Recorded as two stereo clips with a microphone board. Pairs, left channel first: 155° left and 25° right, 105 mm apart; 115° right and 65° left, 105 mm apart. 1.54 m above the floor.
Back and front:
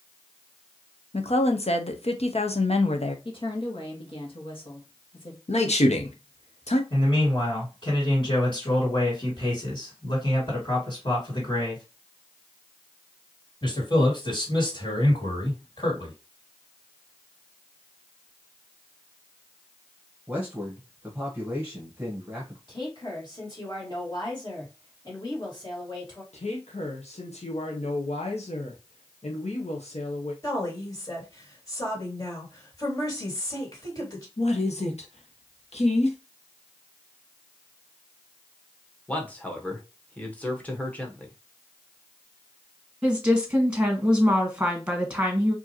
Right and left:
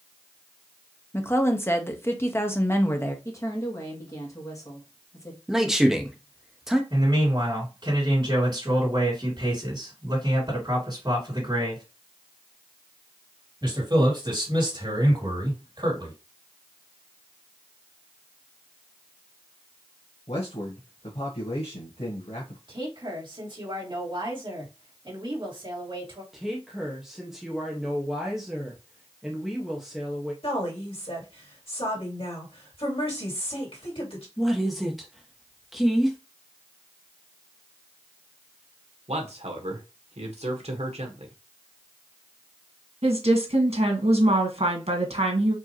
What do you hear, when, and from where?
1.1 s a woman speaking: straight behind, 0.8 m
3.2 s a woman speaking: 170° right, 1.4 m
5.5 s a man speaking: 155° left, 0.7 m
6.9 s a man speaking: 120° left, 2.5 m
13.6 s a man speaking: 115° left, 2.5 m
20.3 s a man speaking: 95° right, 1.3 m
22.7 s a woman speaking: 110° left, 2.5 m
26.3 s a woman speaking: 155° left, 0.9 m
30.4 s a woman speaking: 145° right, 2.5 m
34.4 s a woman speaking: 160° left, 1.3 m
39.1 s a man speaking: 80° left, 1.3 m
43.0 s a woman speaking: 60° left, 1.5 m